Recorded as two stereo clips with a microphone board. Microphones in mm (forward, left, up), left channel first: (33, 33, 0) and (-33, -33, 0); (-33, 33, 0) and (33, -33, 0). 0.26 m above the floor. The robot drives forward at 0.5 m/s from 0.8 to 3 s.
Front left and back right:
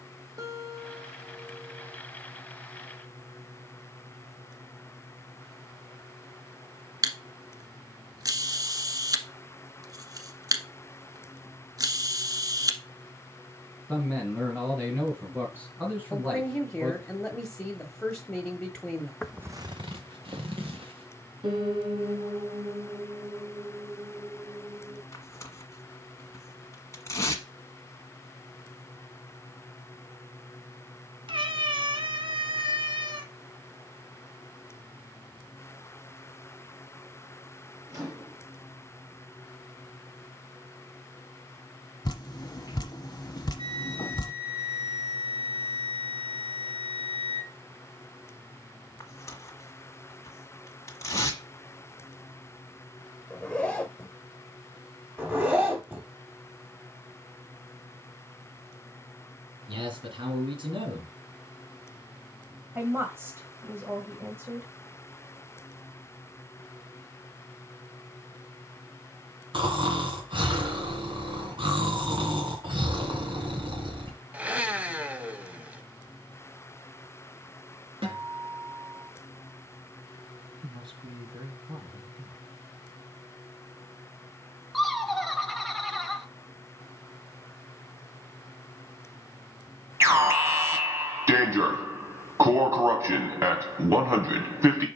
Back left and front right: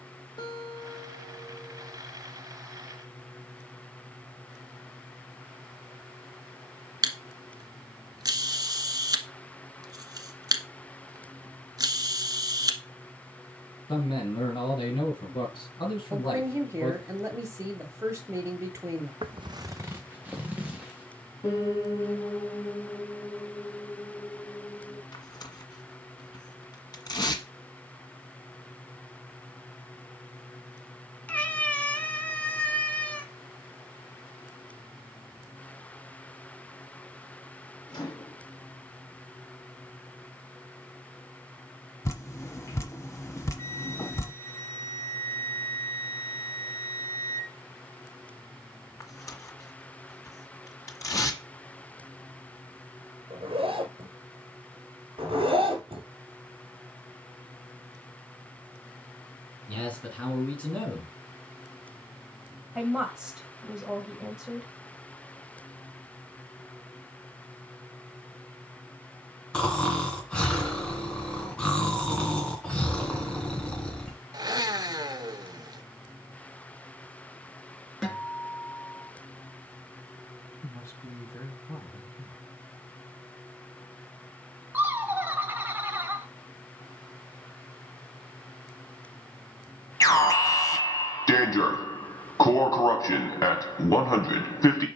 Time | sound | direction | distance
0.4 | a guitar | 175° left | 2 m
7.0 | a camera shutter | 90° right | 1.0 m
13.9 | a man speaking | 160° left | 1.9 m
16.1 | a woman speaking | 25° right | 1.3 m
19.2 | footsteps | 35° right | 0.6 m
21.4 | a piano | 170° right | 2 m
25.1 | tearing paper | 100° left | 1.4 m
31.3 | a cat meowing | 150° right | 1.0 m
37.9 | a microwave | 170° left | 3.5 m
42.0 | dripping | 80° left | 1.1 m
43.6 | a flute | 160° right | 1.2 m
49.0 | tearing paper | 90° left | 1.7 m
53.3 | a zipper | 35° right | 1.1 m
55.2 | a zipper | 65° right | 2.5 m
59.7 | a man speaking | 150° right | 2.5 m
62.8 | a woman speaking | 115° right | 1.6 m
69.5 | snoring | 145° right | 2.5 m
74.3 | a blender | 65° right | 0.8 m
78.0 | a guitar | 135° right | 3 m
80.6 | a man speaking | 165° right | 3 m
84.7 | laughter | 40° right | 0.9 m
90.0 | an alarm | 175° left | 1.8 m